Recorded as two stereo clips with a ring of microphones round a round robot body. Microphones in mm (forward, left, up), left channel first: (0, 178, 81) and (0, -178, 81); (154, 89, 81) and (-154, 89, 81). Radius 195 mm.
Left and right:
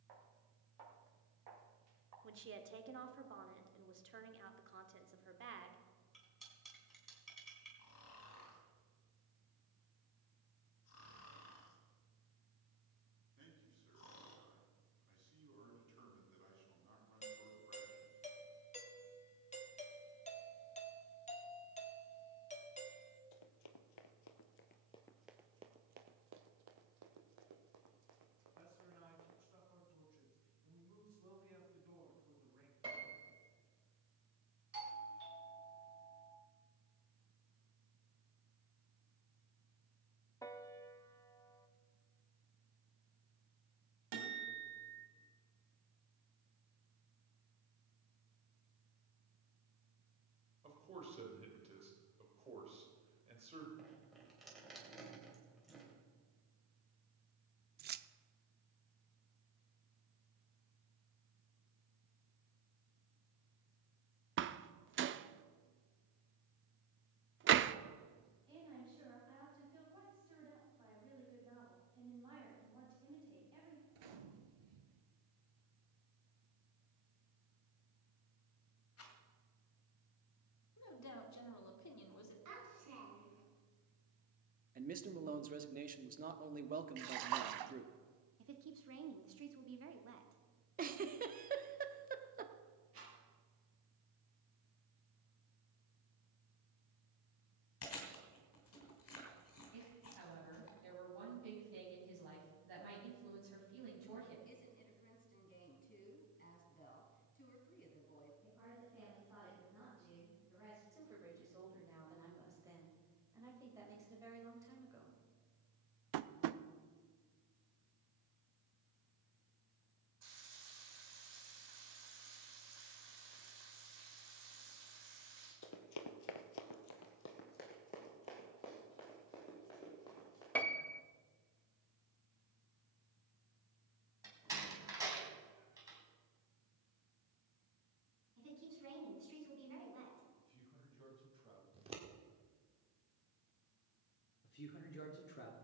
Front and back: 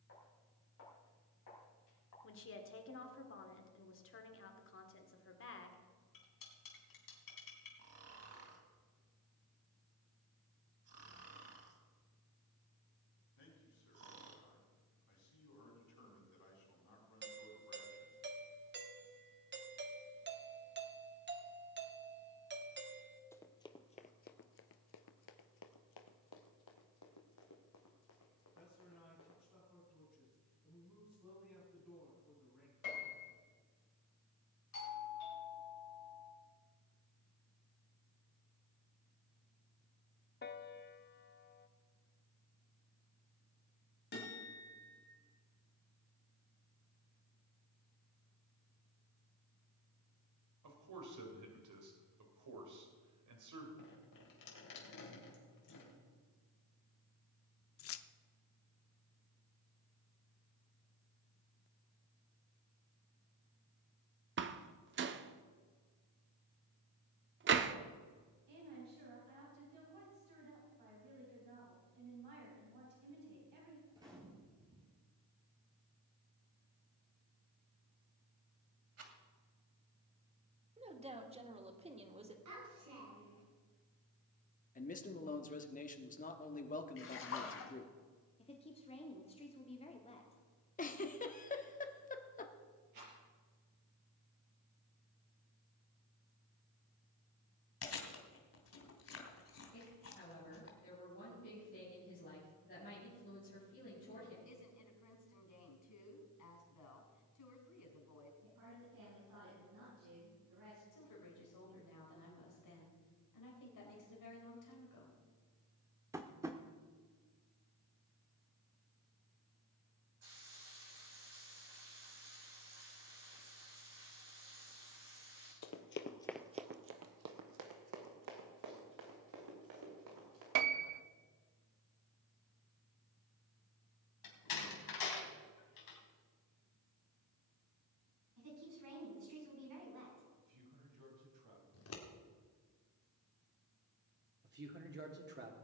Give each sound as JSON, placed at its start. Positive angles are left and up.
{"t": 0.1, "sound": "footsteps", "azimuth_deg": -60, "distance_m": 5.0}
{"t": 2.2, "sound": "a woman speaking", "azimuth_deg": -40, "distance_m": 1.7}
{"t": 6.1, "sound": "cutlery clinking", "azimuth_deg": 0, "distance_m": 3.5}
{"t": 7.8, "sound": "snoring", "azimuth_deg": 140, "distance_m": 2.0}
{"t": 13.4, "sound": "a man speaking", "azimuth_deg": -30, "distance_m": 5.0}
{"t": 17.2, "sound": "a doorbell", "azimuth_deg": 150, "distance_m": 1.6}
{"t": 23.3, "sound": "running footsteps", "azimuth_deg": 80, "distance_m": 1.1}
{"t": 28.6, "sound": "a man speaking", "azimuth_deg": -90, "distance_m": 5.0}
{"t": 32.8, "sound": "a piano", "azimuth_deg": -15, "distance_m": 4.0}
{"t": 34.7, "sound": "a doorbell", "azimuth_deg": -30, "distance_m": 3.5}
{"t": 40.4, "sound": "a piano", "azimuth_deg": 15, "distance_m": 0.9}
{"t": 44.1, "sound": "a guitar", "azimuth_deg": -60, "distance_m": 2.5}
{"t": 50.6, "sound": "a man speaking", "azimuth_deg": -160, "distance_m": 2.5}
{"t": 53.8, "sound": "dripping", "azimuth_deg": 0, "distance_m": 3.0}
{"t": 57.8, "sound": "keys jangling", "azimuth_deg": -30, "distance_m": 0.6}
{"t": 64.4, "sound": "a door slam", "azimuth_deg": -140, "distance_m": 0.7}
{"t": 68.5, "sound": "a woman speaking", "azimuth_deg": -165, "distance_m": 5.0}
{"t": 73.9, "sound": "a gunshot", "azimuth_deg": -100, "distance_m": 1.8}
{"t": 79.0, "sound": "a rattle", "azimuth_deg": 140, "distance_m": 2.5}
{"t": 80.8, "sound": "a woman speaking", "azimuth_deg": 115, "distance_m": 1.9}
{"t": 82.5, "sound": "a child speaking", "azimuth_deg": -135, "distance_m": 5.0}
{"t": 84.8, "sound": "a man speaking", "azimuth_deg": -40, "distance_m": 1.2}
{"t": 87.0, "sound": "a splash", "azimuth_deg": -60, "distance_m": 0.8}
{"t": 88.4, "sound": "a woman speaking", "azimuth_deg": -60, "distance_m": 1.2}
{"t": 90.8, "sound": "a giggle", "azimuth_deg": -45, "distance_m": 1.0}
{"t": 92.9, "sound": "a rattle", "azimuth_deg": -145, "distance_m": 7.5}
{"t": 97.8, "sound": "chewing", "azimuth_deg": 40, "distance_m": 2.5}
{"t": 99.7, "sound": "a woman speaking", "azimuth_deg": -65, "distance_m": 4.0}
{"t": 104.5, "sound": "a woman speaking", "azimuth_deg": 25, "distance_m": 4.0}
{"t": 108.4, "sound": "a woman speaking", "azimuth_deg": -175, "distance_m": 7.5}
{"t": 110.9, "sound": "a woman speaking", "azimuth_deg": -10, "distance_m": 3.5}
{"t": 116.1, "sound": "tapping", "azimuth_deg": -100, "distance_m": 0.7}
{"t": 120.2, "sound": "frying", "azimuth_deg": -120, "distance_m": 7.0}
{"t": 125.6, "sound": "running footsteps", "azimuth_deg": 35, "distance_m": 1.3}
{"t": 130.6, "sound": "a piano", "azimuth_deg": 175, "distance_m": 0.7}
{"t": 134.2, "sound": "a door slam", "azimuth_deg": -10, "distance_m": 3.0}
{"t": 138.4, "sound": "a woman speaking", "azimuth_deg": -145, "distance_m": 6.5}
{"t": 140.4, "sound": "a man speaking", "azimuth_deg": -165, "distance_m": 4.0}
{"t": 141.7, "sound": "scissors", "azimuth_deg": -20, "distance_m": 1.8}
{"t": 144.4, "sound": "a man speaking", "azimuth_deg": 140, "distance_m": 1.7}